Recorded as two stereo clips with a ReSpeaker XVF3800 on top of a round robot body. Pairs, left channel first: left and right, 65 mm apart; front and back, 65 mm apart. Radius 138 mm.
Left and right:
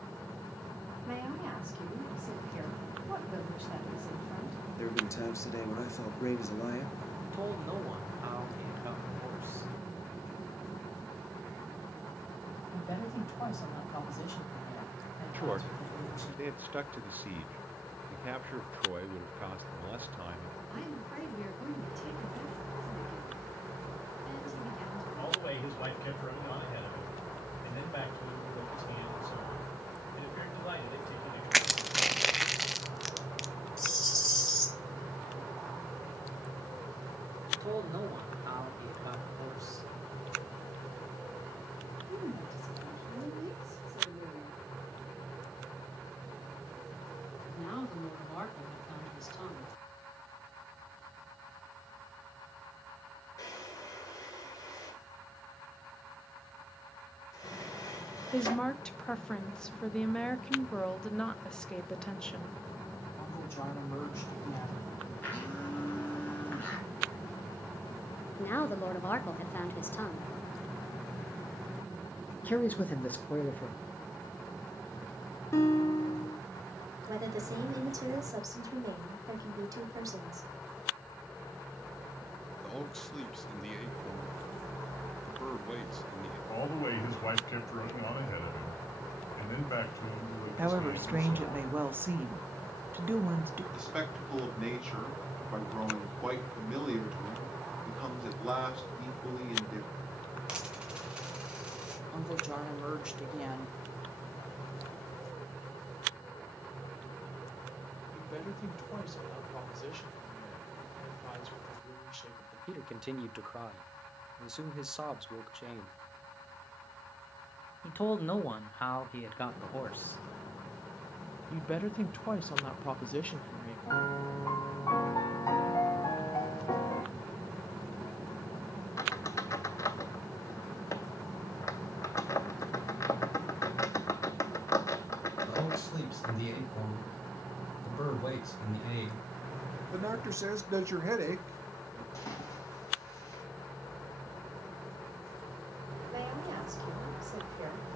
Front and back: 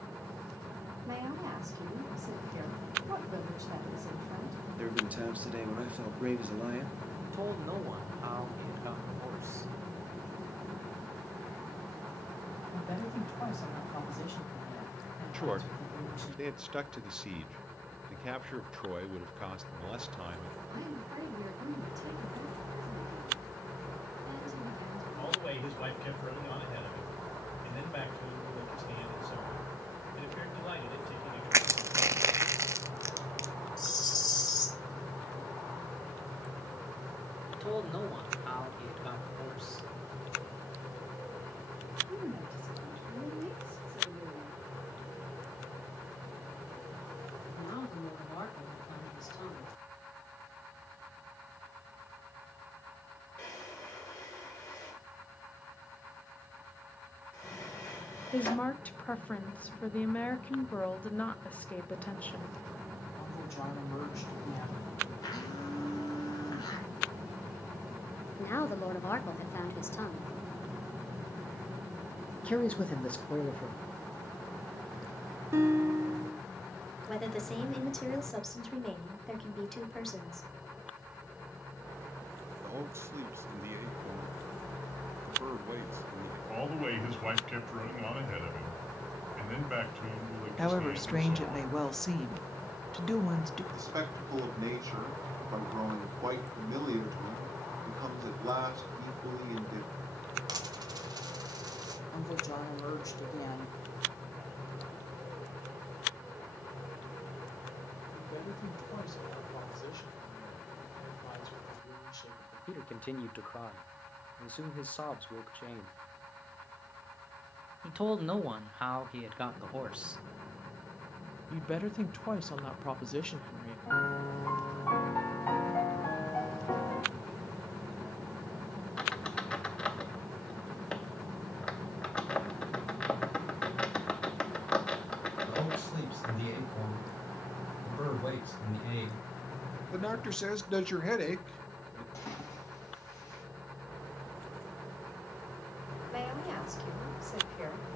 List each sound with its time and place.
1.1 s a woman speaking: 160° right, 2 m
4.8 s a man speaking: 115° left, 1.1 m
7.2 s a man speaking: 140° right, 1.4 m
12.7 s a woman speaking: 50° left, 3.5 m
15.3 s a man speaking: 110° right, 0.7 m
20.7 s a woman speaking: 175° left, 2.5 m
25.1 s a man speaking: 45° left, 3.5 m
31.5 s crushing: straight behind, 0.6 m
33.8 s a rattle: 10° left, 3 m
37.5 s a man speaking: 80° right, 2.5 m
42.1 s a woman speaking: 115° right, 1.8 m
47.5 s a woman speaking: 10° left, 4 m
53.4 s a drawer: 55° left, 3.5 m
58.3 s a woman speaking: 30° left, 1.0 m
63.2 s a woman speaking: 45° left, 3.5 m
65.2 s a blender: 30° left, 2.5 m
68.3 s a woman speaking: 40° left, 1.0 m
72.3 s a man speaking: 55° left, 0.7 m
75.5 s a guitar: 135° left, 1.2 m
77.1 s a woman speaking: 85° right, 1.8 m
82.6 s a man speaking: 175° left, 0.9 m
86.5 s a man speaking: 95° left, 2 m
90.6 s a woman speaking: 80° right, 0.9 m
93.7 s a man speaking: 165° right, 2.5 m
100.5 s a dropped coin: 165° right, 1.1 m
102.1 s a woman speaking: 15° right, 1.4 m
108.1 s a woman speaking: 5° left, 2.5 m
112.7 s a man speaking: 20° right, 0.8 m
117.8 s a man speaking: 120° left, 0.9 m
121.5 s a woman speaking: 60° left, 0.6 m
123.9 s a piano: 60° left, 1.4 m
129.0 s a squeak: 75° left, 0.7 m
135.5 s a man speaking: 65° left, 4 m
139.9 s a man speaking: 80° right, 0.8 m
142.1 s a splash: 50° left, 3 m
146.1 s a woman speaking: 95° right, 3 m